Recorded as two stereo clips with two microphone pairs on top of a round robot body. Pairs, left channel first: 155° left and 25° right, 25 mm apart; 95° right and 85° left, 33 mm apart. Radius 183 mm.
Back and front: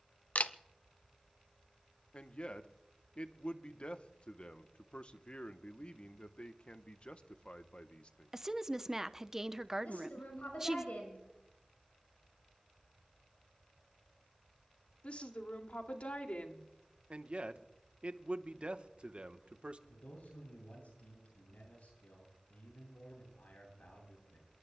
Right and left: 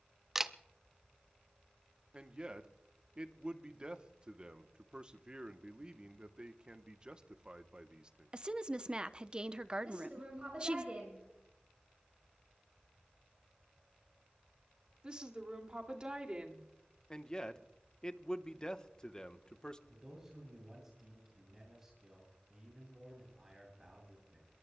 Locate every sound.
0.3 s a camera shutter: 170° left, 0.6 m
2.1 s a man speaking: 150° left, 1.1 m
8.3 s a woman speaking: 30° left, 0.9 m
9.8 s a woman speaking: 145° left, 6.5 m
15.0 s a woman speaking: 150° left, 2 m
17.1 s a man speaking: 40° right, 1.2 m
19.9 s a man speaking: 165° left, 7.5 m